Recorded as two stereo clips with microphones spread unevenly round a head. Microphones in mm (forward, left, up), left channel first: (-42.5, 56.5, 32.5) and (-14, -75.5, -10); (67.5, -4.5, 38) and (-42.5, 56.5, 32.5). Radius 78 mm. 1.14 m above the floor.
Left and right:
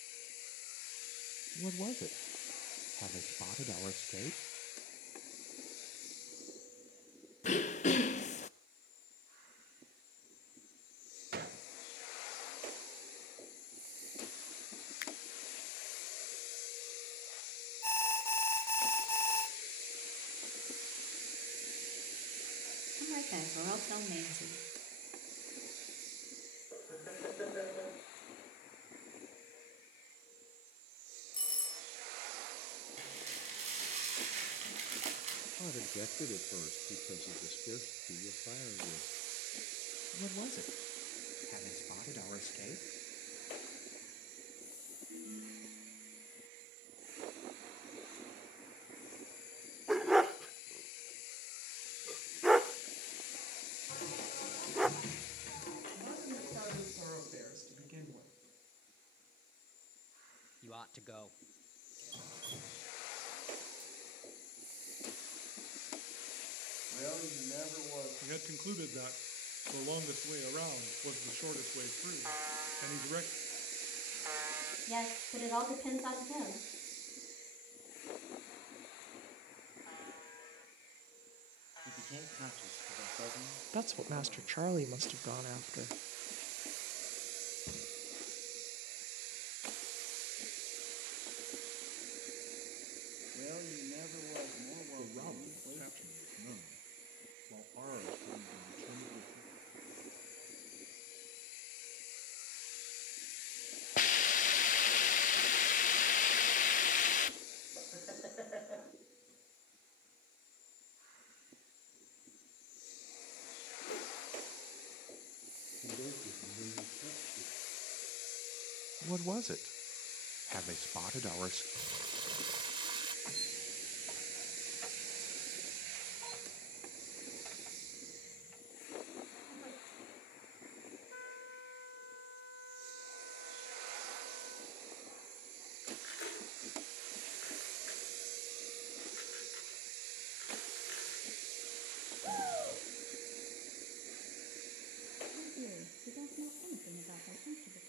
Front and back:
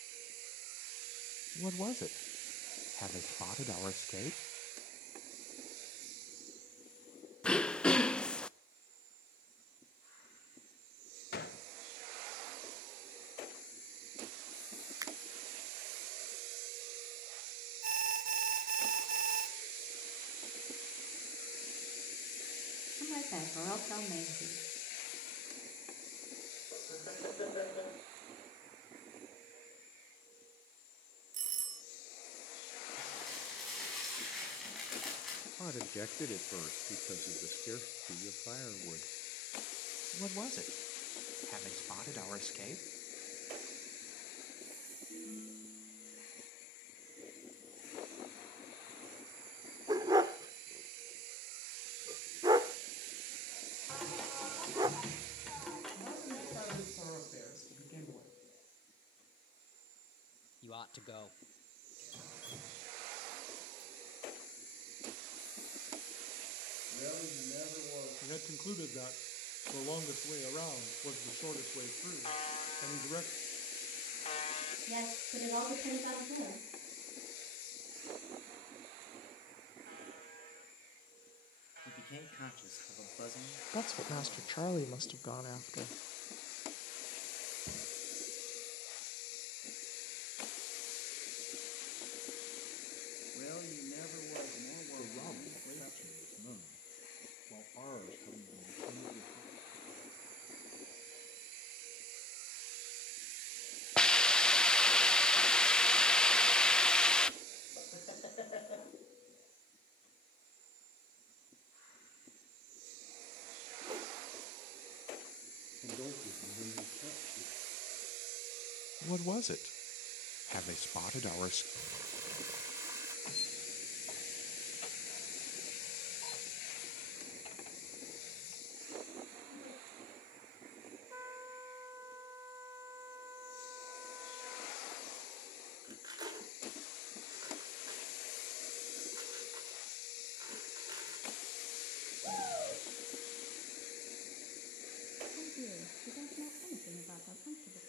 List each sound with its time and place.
1.6 s a man speaking: 40° left, 0.5 m
7.4 s throat clearing: 55° left, 0.5 m
11.3 s a gunshot: 40° right, 0.8 m
15.0 s a finger snap: 100° left, 0.6 m
17.8 s an alarm: 175° left, 1.1 m
23.0 s a woman speaking: 105° right, 2.5 m
26.7 s laughter: 20° left, 4.5 m
31.3 s a doorbell: 160° left, 2 m
33.0 s dishes clattering: 120° right, 7.5 m
35.6 s a man speaking: 40° left, 1.0 m
40.1 s a man speaking: 55° left, 1.7 m
45.1 s a ringtone: 85° right, 9 m
49.9 s a dog barking: 140° left, 0.8 m
53.9 s singing: 60° left, 3.5 m
56.0 s a woman speaking: 100° right, 7.5 m
60.6 s a man speaking: straight ahead, 0.6 m
62.0 s dripping: 130° right, 0.8 m
66.9 s a man speaking: straight behind, 8.5 m
68.2 s a man speaking: 90° right, 1.3 m
72.2 s a buzzer: 10° left, 1.3 m
74.9 s a woman speaking: 170° right, 9 m
79.8 s a buzzer: 160° left, 6.5 m
81.8 s a man speaking: 30° right, 2 m
83.7 s a woman speaking: 85° right, 0.6 m
87.7 s a cupboard door: 130° left, 1.0 m
93.3 s a man speaking: 30° right, 1.6 m
95.0 s a man speaking: 85° right, 1.1 m
104.0 s a hiss: 55° left, 0.7 m
107.8 s laughter: 15° left, 1.3 m
113.8 s a whoosh: 105° left, 1.4 m
115.8 s a man speaking: 55° left, 2.5 m
119.0 s a man speaking: 5° left, 0.5 m
121.7 s crumpling: 135° right, 1.0 m
123.2 s a squeak: 15° left, 1.0 m
129.5 s a giggle: 175° left, 6.5 m
131.1 s a trumpet: 85° left, 1.0 m
135.8 s cutlery clinking: 90° left, 3 m
142.2 s a shout: 145° right, 7 m
145.4 s a woman speaking: 115° right, 1.8 m